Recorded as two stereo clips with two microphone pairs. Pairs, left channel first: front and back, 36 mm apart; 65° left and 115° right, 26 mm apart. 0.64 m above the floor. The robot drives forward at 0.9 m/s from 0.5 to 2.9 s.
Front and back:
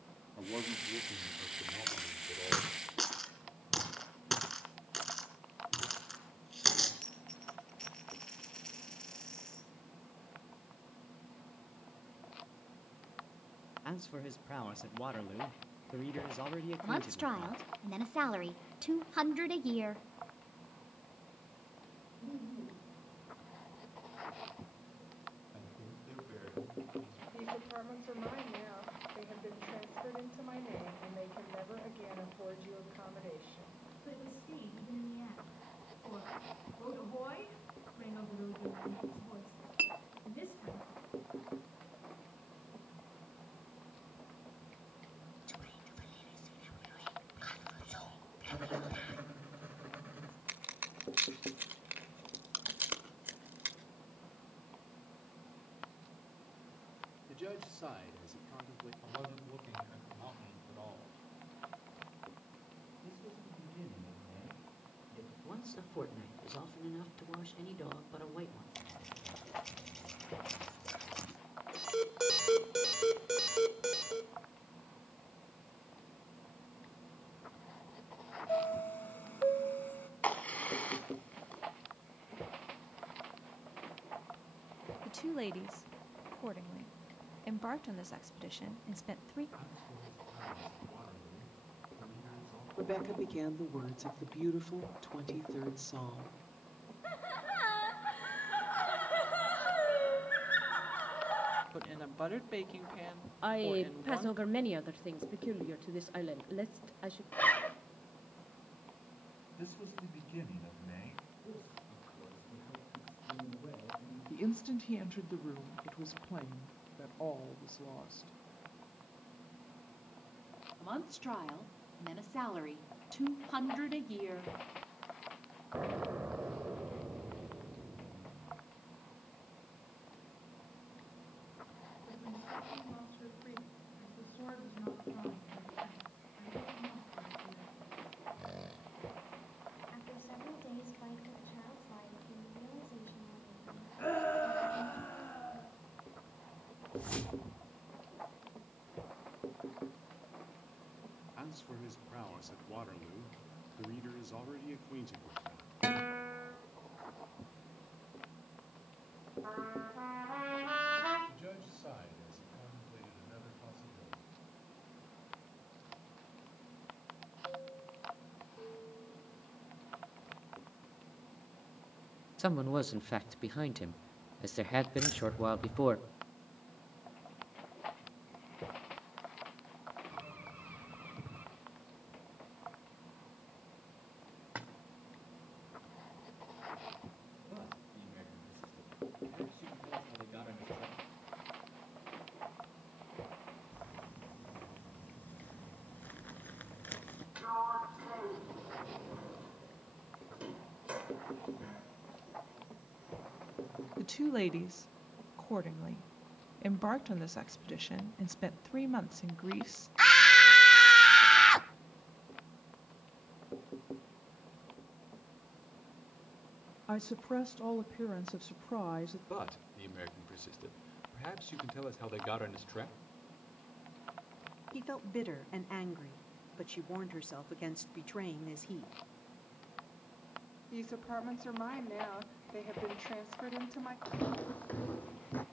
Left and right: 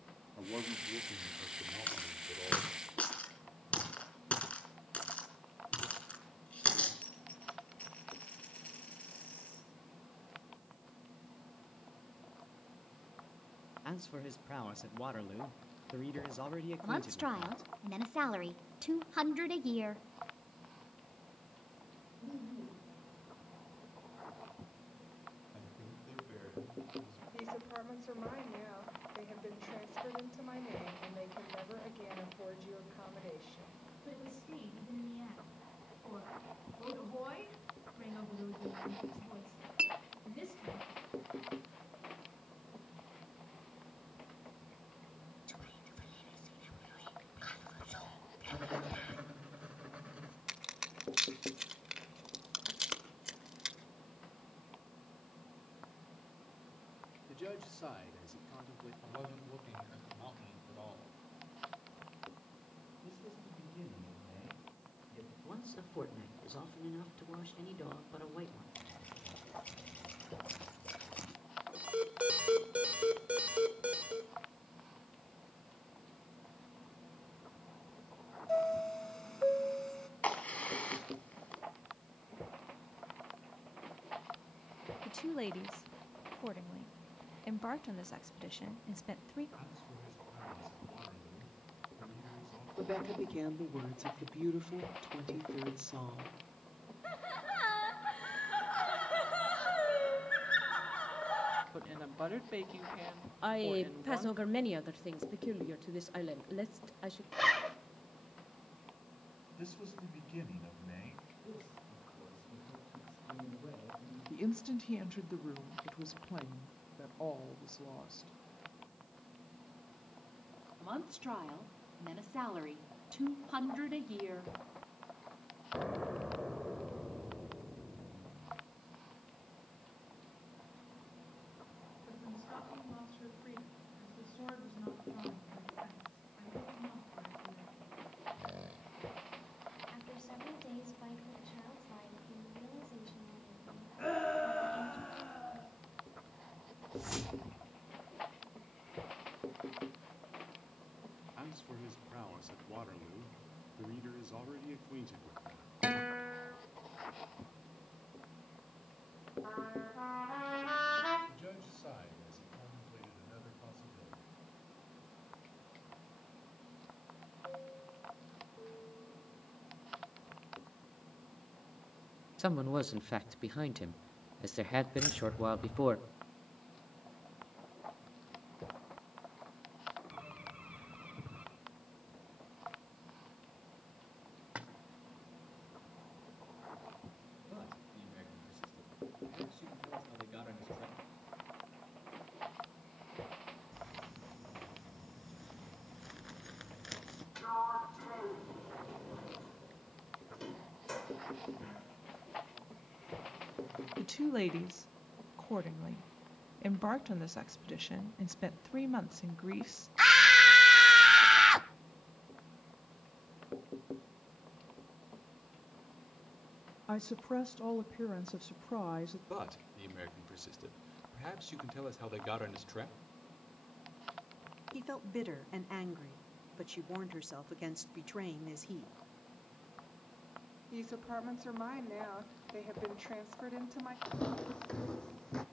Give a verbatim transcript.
I wasn't looking at the mountains at all. As for his prowess at Waterloo, the reader is already acquainted with that. A month's trial, and then a salary, two hundred a year. These apartments are mine now. They have been transferred into my name, and they can never again afford you accommodation. But it was Steve, even in the attic. Or, boat ahoy, rang over the lagoon his voice. In this country. The judge sighed as he contemplated. I wasn't looking at the mountains at all. This was the beginning of May. Yet once a fortnight is often enough to wash any dog but a white one. The two ladies, accordingly, embarked on this expedition and spent three... Rebecca began the words of the beautiful twenty-third Psalm. Put in a buttered baking pan. I pass over many other things peculiar to this island, lest I should... This was the beginning of May. This, of course, would help to explain away... The instant he entered the room, it was plain that all was lost. A month's trial, and then a salary, two hundred a year. But when Stockholm lost her freedom, as the sword was not drawn in her defense, I little know where it led me. After several days' fight for the child's life came the realization one evening that As for his prowess at Waterloo, the reader is already acquainted with that. The judge sighed as he contemplated another possibility. Someone was, in fact, behind him, as there had been a short while before. But, the American persisted, perhaps you can tell us how they got on his track? The two ladies, accordingly, embarked on this expedition and spent three months in Greece. I suppressed all appearance of surprise. But, the American persisted, perhaps you can tell us how they got on his track? He felt bitter and angry, but she warned herself against betraying as he. These apartments are mine now. They have been transferred into my...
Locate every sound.
0.4 s a man speaking: 135° right, 1.3 m; by 2.8 s 170° right, 3 m
1.9 s a dropped coin: 75° left, 4.5 m; by 6.9 s 90° left, 4.5 m
7.0 s a dropped coin: 75° left, 5.5 m
13.8 s a man speaking: 30° left, 0.7 m
16.8 s a woman speaking: 135° right, 0.9 m
22.2 s laughter: 145° left, 4.5 m
25.5 s a man speaking: 125° left, 6 m
27.3 s a woman speaking: 145° left, 3.5 m
34.0 s a woman speaking: 10° left, 8 m
39.8 s a clink: 155° right, 0.6 m
45.5 s whispering: 50° left, 1.2 m
48.5 s writing: 160° right, 8.5 m
50.5 s a crack: 175° left, 2 m
57.3 s a man speaking: 125° left, 1.7 m
59.0 s a man speaking: 160° left, 3.5 m
63.0 s a man speaking: 135° left, 3.5 m
65.4 s a man speaking: 60° left, 2.5 m
68.8 s scissors: 80° left, 7.5 m
71.7 s an alarm: 105° right, 2.5 m
78.5 s a chime: 5° right, 1.1 m
80.2 s a crack: 50° left, 4.5 m
85.0 s a woman speaking: 100° left, 0.5 m
89.6 s a man speaking: 145° left, 7.5 m
92.8 s a woman speaking: 80° right, 1.7 m
97.0 s laughter: 30° left, 1.6 m
101.7 s a woman speaking: 105° right, 1.4 m
103.4 s a woman speaking: 175° right, 0.9 m
107.3 s a zipper: 25° right, 2.5 m
109.6 s a man speaking: 15° left, 3.5 m
111.4 s a man speaking: 25° left, 8 m
114.3 s a woman speaking: 30° left, 1.0 m
120.8 s a woman speaking: 85° right, 1.6 m
125.7 s an explosion: 150° left, 0.7 m
132.1 s a woman speaking: 30° left, 8 m
138.4 s a squeak: 105° right, 1.5 m
139.9 s a woman speaking: 5° left, 5 m
144.0 s a shout: 15° left, 6.5 m
146.9 s a whoosh: 45° right, 1.3 m
151.4 s a man speaking: 90° right, 1.5 m
155.8 s a guitar: 150° right, 3 m
159.4 s a trumpet: 135° left, 6.5 m
161.3 s a man speaking: 120° left, 4.5 m
167.4 s a chime: 45° left, 7.5 m
172.4 s a man speaking: 75° right, 0.7 m
175.0 s keys jangling: 60° left, 2.0 m
180.1 s a bird: 155° right, 8.5 m
184.6 s a splash: 140° right, 1.9 m
187.5 s a man speaking: 175° left, 9.5 m
193.7 s crumpling: 25° right, 1.8 m
197.3 s a sliding door: 135° left, 2.5 m
204.0 s a woman speaking: 70° right, 0.8 m
210.0 s a scream: 65° right, 0.8 m
216.9 s a woman speaking: 40° left, 0.6 m
219.3 s a man speaking: 45° right, 1.6 m
224.7 s a woman speaking: 50° right, 1.0 m
230.7 s a woman speaking: 60° right, 1.7 m
234.1 s footsteps: 35° left, 0.9 m; by 235.4 s 5° left, 1.3 m